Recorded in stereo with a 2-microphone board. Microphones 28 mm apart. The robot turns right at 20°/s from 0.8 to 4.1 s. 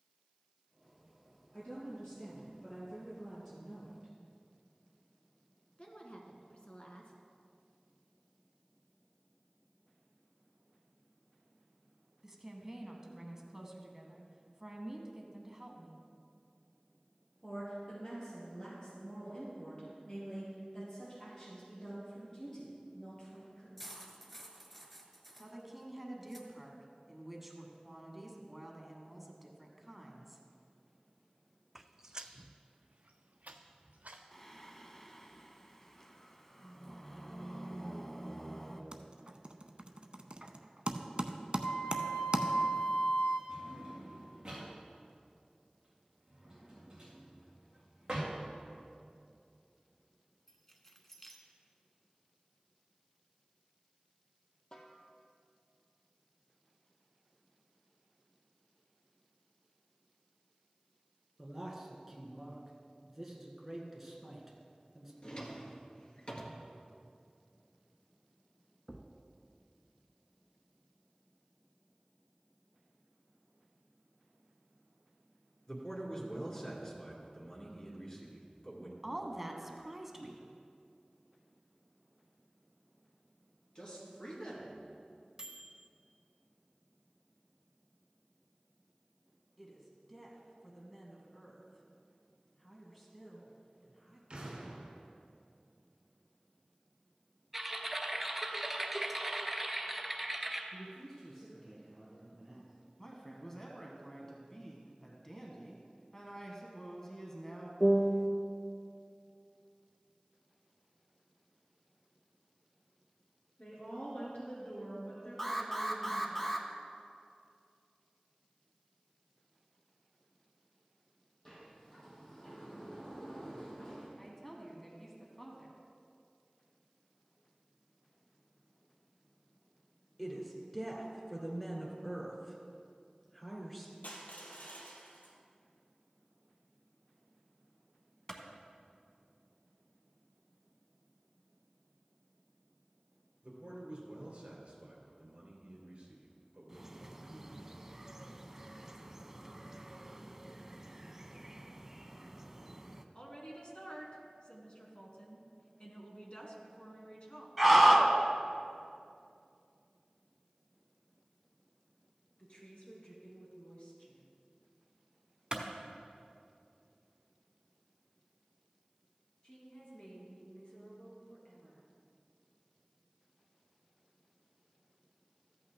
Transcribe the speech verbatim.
I don't understand it, but I'm very glad to know it. Then what happened? Priscilla asked. This campaign ought to bring us closer together, for I mean to get them to help me. Or the maxim lacks the moral import, namely, that such actions be done from duty, not from courtesy. Now the king had a deer park, in which were quantities of wild animals of different kinds. Alas, said King Lark, this is a great despite. The porter was well satisfied with the money he had received, but when... All that surprised me. Just free them. It is death for the men of Earth. Higher still, and higher. He refused to reciprocate, however, when asked. My friend was ever inclined to be a dandy, and I suppose he is now... They all went to the door, but there was no It is death for the men of Earth. Higher still. The porter was well satisfied with the money he had received, but was all ready to start, said Mister Fulton, and it will be dusk before we reach home. The trees were dripping with moisture. She has made me miserable forever.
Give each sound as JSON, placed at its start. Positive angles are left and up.
{"t": 1.5, "sound": "a woman speaking", "azimuth_deg": 135, "distance_m": 3.5}
{"t": 5.8, "sound": "a woman speaking", "side_deg": 50, "distance_m": 1.5}
{"t": 12.2, "sound": "a woman speaking", "side_deg": -20, "distance_m": 1.1}
{"t": 17.4, "sound": "a woman speaking", "side_deg": 30, "distance_m": 3.5}
{"t": 23.8, "sound": "cutlery clinking", "side_deg": 5, "distance_m": 1.6}
{"t": 25.4, "sound": "a woman speaking", "side_deg": -5, "distance_m": 1.2}
{"t": 31.8, "sound": "footsteps", "side_deg": -5, "distance_m": 0.6}
{"t": 34.3, "sound": "singing", "side_deg": 15, "distance_m": 0.9}
{"t": 38.9, "sound": "typing on a keyboard", "side_deg": -40, "distance_m": 0.6}
{"t": 41.6, "sound": "a flute", "side_deg": 80, "distance_m": 3.0}
{"t": 43.5, "sound": "a drawer", "side_deg": -30, "distance_m": 3.5}
{"t": 50.5, "sound": "keys jangling", "side_deg": 10, "distance_m": 1.2}
{"t": 54.7, "sound": "a snare drum", "side_deg": 40, "distance_m": 1.9}
{"t": 61.4, "sound": "a man speaking", "side_deg": -5, "distance_m": 1.7}
{"t": 65.2, "sound": "a drawer", "side_deg": 40, "distance_m": 1.6}
{"t": 68.9, "sound": "a thud", "side_deg": 5, "distance_m": 0.7}
{"t": 75.7, "sound": "a man speaking", "side_deg": 30, "distance_m": 2.0}
{"t": 79.0, "sound": "a woman speaking", "side_deg": -10, "distance_m": 1.1}
{"t": 83.8, "sound": "a man speaking", "side_deg": 35, "distance_m": 3.5}
{"t": 85.4, "sound": "a microwave", "side_deg": -20, "distance_m": 0.8}
{"t": 89.6, "sound": "a woman speaking", "side_deg": 0, "distance_m": 1.6}
{"t": 94.3, "sound": "an explosion", "side_deg": -40, "distance_m": 2.0}
{"t": 97.5, "sound": "typing on a keyboard", "side_deg": -5, "distance_m": 0.9}
{"t": 100.7, "sound": "a man speaking", "side_deg": 15, "distance_m": 2.5}
{"t": 103.0, "sound": "a man speaking", "side_deg": 20, "distance_m": 1.1}
{"t": 107.8, "sound": "a piano", "side_deg": 10, "distance_m": 0.8}
{"t": 113.6, "sound": "a woman speaking", "side_deg": 60, "distance_m": 2.0}
{"t": 115.4, "sound": "an alarm", "side_deg": 10, "distance_m": 1.2}
{"t": 121.5, "sound": "a sliding door", "side_deg": 20, "distance_m": 4.0}
{"t": 124.2, "sound": "a woman speaking", "side_deg": 10, "distance_m": 1.5}
{"t": 130.2, "sound": "a woman speaking", "side_deg": 15, "distance_m": 1.7}
{"t": 134.0, "sound": "crushing", "side_deg": 75, "distance_m": 1.6}
{"t": 138.3, "sound": "a clap", "side_deg": 25, "distance_m": 1.0}
{"t": 143.4, "sound": "a man speaking", "side_deg": -50, "distance_m": 2.5}
{"t": 146.7, "sound": "a bird", "side_deg": -20, "distance_m": 0.5}
{"t": 153.2, "sound": "a woman speaking", "side_deg": 40, "distance_m": 1.7}
{"t": 157.6, "sound": "a scream", "side_deg": 0, "distance_m": 1.2}
{"t": 162.4, "sound": "a woman speaking", "side_deg": 50, "distance_m": 2.5}
{"t": 165.5, "sound": "a clap", "side_deg": -35, "distance_m": 1.3}
{"t": 169.4, "sound": "a woman speaking", "side_deg": 40, "distance_m": 3.5}